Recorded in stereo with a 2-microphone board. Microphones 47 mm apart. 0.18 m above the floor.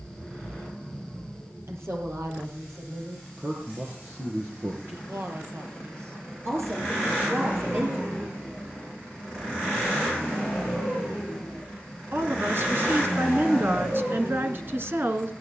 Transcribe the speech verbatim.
And so will I, Mowgli said Lulu. Turk must see this book. Tomorrow, perhaps. Also, tomorrow for Mowgli. All of us were seized by men guards and dragged to cells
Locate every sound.
1.7 s a woman speaking: 65° right (ahead or behind), 5.5 m
3.4 s a man speaking: 65° right (ahead or behind), 2.5 m
5.1 s a man speaking: 70° right (ahead or behind), 3 m
6.5 s a woman speaking: 65° right (ahead or behind), 4 m
12.1 s a woman speaking: 50° right (ahead or behind), 2 m